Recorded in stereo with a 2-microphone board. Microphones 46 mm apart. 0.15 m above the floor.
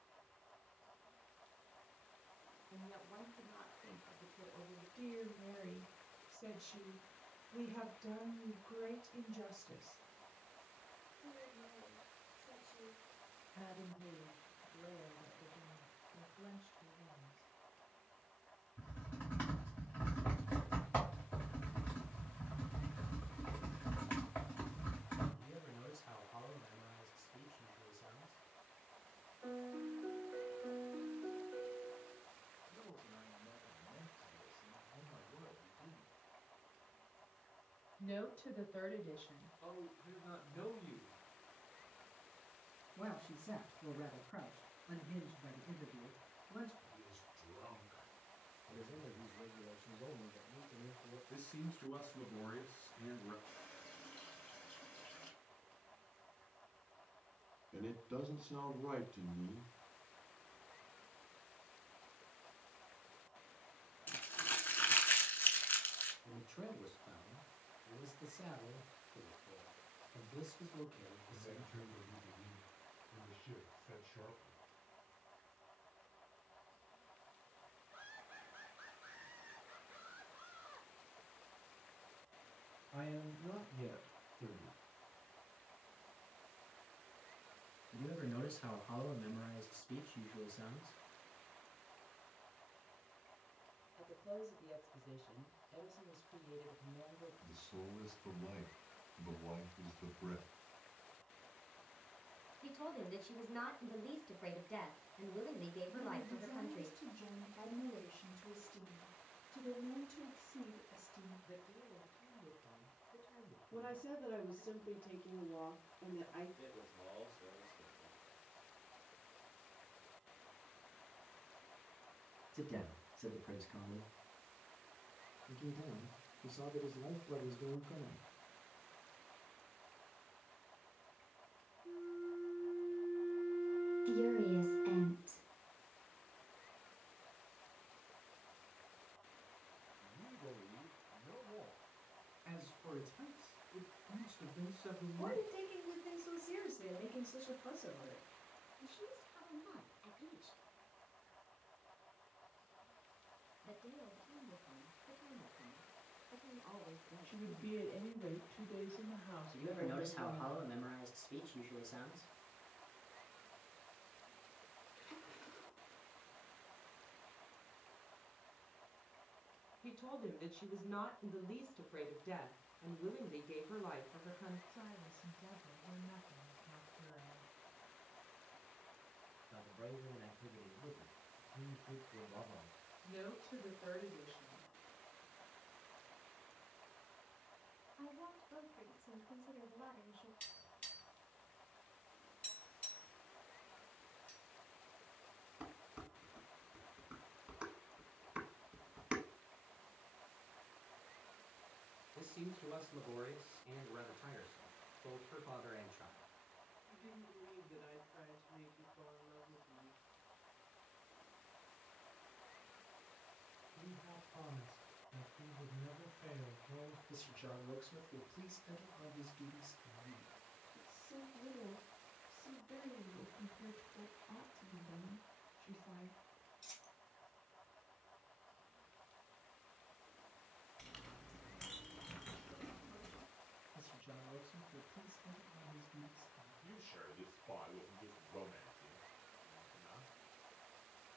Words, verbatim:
And yet one could not think of the poor old lady. "Dear Mary," said she, "we have done you great injustice." "Dear Mary," said she. Madame Page glared at the door and clenched her hands. You ever notice how Hollow memorized speech usually sounds? Rose and I never meant to listen. Oh my word, we didn't. Note to the third edition. Oh, did not know you. While she sat, or rather crouched, unhinged by the interview, Blanche is drunk. It is under these regulations only that we can interrupt. This seems to us laborious and rough. And it doesn't sound right to me. When the trail was found, it was the saddle for the foal, and this was located the second turned to leave the unit, and the ship set sharply. I am not yet thirty. Did you ever notice how hollow memorized speech usually sounds? At the close of the exposition, Edison was created a commander. The soul is the life, the wife is the breath. They told him that she was not in the least afraid of death, and willingly gave her life for her country. To join admiration to esteem, to the men to exceed esteem. The deal can refine the time. When I said that I was simply taking a walk, and that I... It was all so simple. "Sit down," said the prince calmly. Looking down, he saw that his lifeblood was going gone. Furious ant. Legally, no more. As for its height, it must have been several... Why are you taking everything so seriously and making such a fuss over it? She must have a month at each. The day or the time will come. The time will come. The time always does. She would be at any rate two days in the house. Did you ever notice how hollow memorized speech usually sounds? He told him that she was not in the least afraid of death, and willingly gave her life for her country. Silas and Deborah were nothing if not thorough. By the bravery and activity of Rupert, the King troops were above all. Note to the third edition. I walked both routes and considered the latter a short... This seems to us laborious and rather tiresome, both for father and child. You didn't believe that I tried to make you fall in love with me. We had promised that we would never fail those... Mister John Rokesmith will please enter on his duties immediately. It's so little, so very little compared to what ought to be done, she sighed. Mister John Rokesmith will please enter on his duties immediately. You sure this spy wasn't just romancing, Antonin?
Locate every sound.
2.7 s a woman speaking: 30° left (ahead or behind), 1.2 m
5.0 s a woman speaking: centre (ahead or behind), 2.0 m
11.2 s a woman speaking: 15° left (ahead or behind), 3 m
13.5 s a woman speaking: 15° left (ahead or behind), 1.9 m
18.8 s typing on a keyboard: 40° left (ahead or behind), 2.5 m
25.4 s a man speaking: 15° left (ahead or behind), 3 m
29.4 s a piano: 50° right (ahead or behind), 0.5 m
32.7 s a man speaking: 25° left (ahead or behind), 2.5 m
38.0 s a woman speaking: 30° left (ahead or behind), 2 m
39.6 s a man speaking: 25° left (ahead or behind), 1.1 m
43.0 s a man speaking: 20° left (ahead or behind), 1.5 m
46.8 s a man speaking: centre (ahead or behind), 1.7 m
48.7 s a man speaking: 15° left (ahead or behind), 2.5 m
51.3 s a man speaking: 35° left (ahead or behind), 1.7 m
53.5 s a running tap: 30° left (ahead or behind), 2.5 m
57.7 s a man speaking: 20° right (ahead or behind), 1.1 m
64.1 s crumpling: 50° left (ahead or behind), 0.5 m
66.2 s a man speaking: 10° right (ahead or behind), 1.2 m
71.3 s a man speaking: 5° left (ahead or behind), 2 m
77.9 s laughter: 35° right (ahead or behind), 1.3 m
82.9 s a man speaking: 5° left (ahead or behind), 2 m
87.9 s a man speaking: 25° left (ahead or behind), 2.5 m
94.0 s a woman speaking: 5° right (ahead or behind), 1.5 m
97.4 s a man speaking: 10° left (ahead or behind), 1.1 m
102.6 s a woman speaking: 15° left (ahead or behind), 1.1 m
105.9 s a woman speaking: 10° left (ahead or behind), 2.5 m
111.5 s a woman speaking: 40° left (ahead or behind), 2.5 m
113.7 s a woman speaking: 40° left (ahead or behind), 3 m
116.6 s a man speaking: 5° left (ahead or behind), 1.7 m
122.5 s a man speaking: 20° left (ahead or behind), 1.5 m
125.5 s a man speaking: 15° left (ahead or behind), 1.4 m
131.8 s a flute: 20° right (ahead or behind), 0.7 m
134.1 s a woman speaking: 35° right (ahead or behind), 1.2 m
140.0 s a man speaking: 15° left (ahead or behind), 2 m
142.4 s a man speaking: 15° right (ahead or behind), 1.1 m
145.2 s a woman speaking: 25° left (ahead or behind), 1.2 m
148.8 s a woman speaking: 10° right (ahead or behind), 1.5 m
153.6 s a woman speaking: 25° right (ahead or behind), 1.1 m
157.2 s a woman speaking: 30° left (ahead or behind), 1.9 m
159.5 s a man speaking: 15° left (ahead or behind), 1.6 m
164.9 s a splash: centre (ahead or behind), 1.3 m
169.8 s a woman speaking: 20° left (ahead or behind), 1.1 m
174.7 s a woman speaking: 30° left (ahead or behind), 1.3 m
179.5 s a man speaking: centre (ahead or behind), 2 m
183.0 s a woman speaking: 5° left (ahead or behind), 1.6 m
188.0 s a woman speaking: 20° right (ahead or behind), 1.1 m
190.4 s tapping: 35° left (ahead or behind), 2.5 m
195.6 s dishes clattering: 25° right (ahead or behind), 0.8 m
202.2 s a man speaking: 25° right (ahead or behind), 1.2 m
206.9 s a woman speaking: 10° left (ahead or behind), 1.6 m
213.8 s a man speaking: 15° right (ahead or behind), 1.4 m
217.1 s a man speaking: 20° left (ahead or behind), 1.9 m
220.7 s a woman speaking: 25° left (ahead or behind), 2 m
226.6 s a dropped coin: 10° left (ahead or behind), 2.5 m
230.8 s a clink: 10° left (ahead or behind), 1.3 m
233.8 s a man speaking: 20° right (ahead or behind), 1.5 m
236.6 s a man speaking: 35° left (ahead or behind), 1.8 m